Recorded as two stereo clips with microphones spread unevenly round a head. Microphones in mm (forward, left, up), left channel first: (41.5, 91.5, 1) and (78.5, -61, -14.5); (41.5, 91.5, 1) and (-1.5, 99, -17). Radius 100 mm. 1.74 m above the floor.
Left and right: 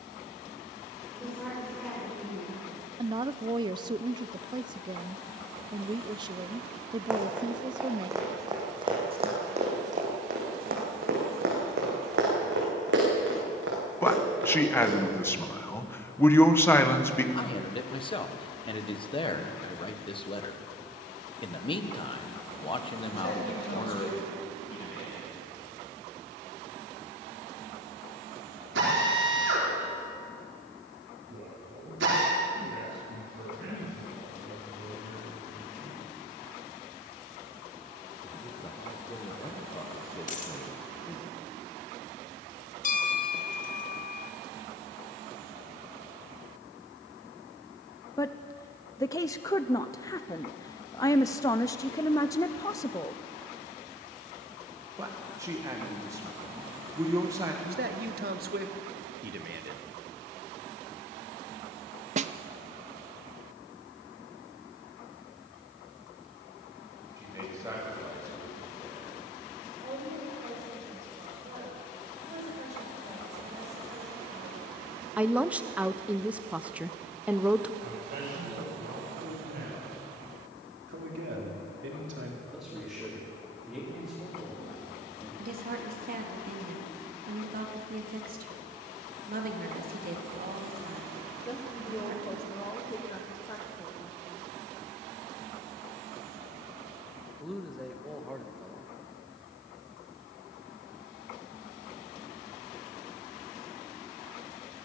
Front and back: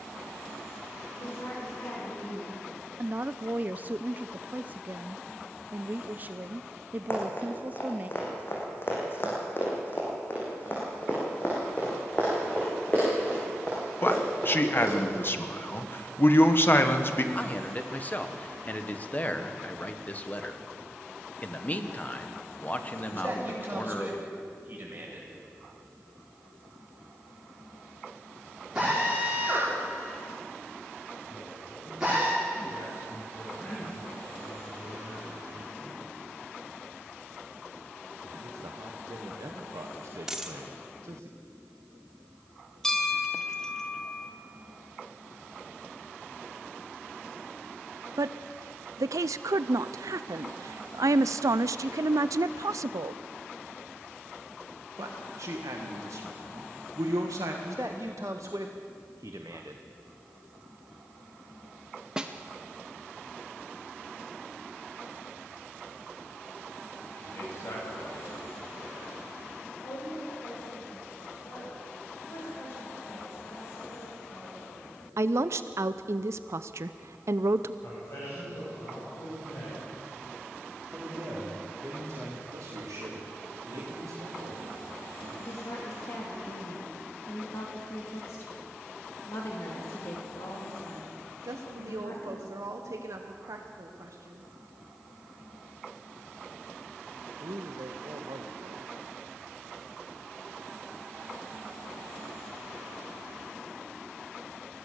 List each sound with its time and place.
1.1 s a woman speaking: 15° left, 7 m
3.0 s a woman speaking: 120° right, 0.5 m
7.1 s running footsteps: 10° left, 6 m; by 15.0 s 95° right, 9 m
14.0 s a man speaking: 30° left, 1.8 m
17.3 s a man speaking: 45° left, 1.7 m
23.1 s a man speaking: 125° left, 8 m
28.8 s a drill: 100° right, 5.5 m
31.3 s a man speaking: 90° right, 10 m
38.2 s a man speaking: straight behind, 1.6 m
40.3 s a dropped coin: 80° left, 2.5 m
42.8 s a bell: 70° left, 2 m
48.2 s a woman speaking: 175° left, 0.5 m
55.0 s a man speaking: 150° right, 1.9 m
57.6 s a man speaking: 125° right, 1.2 m
62.2 s a snare drum: 85° right, 0.7 m
67.2 s a man speaking: 5° right, 8 m
69.8 s a woman speaking: 30° right, 7 m
75.2 s a woman speaking: 160° right, 0.5 m
77.8 s a man speaking: 50° right, 8 m
80.9 s a man speaking: 115° right, 4 m
82.4 s a man speaking: 165° right, 3.5 m
85.4 s a woman speaking: 45° right, 3 m
91.4 s a woman speaking: 175° left, 1.3 m
97.4 s a man speaking: 170° right, 1.3 m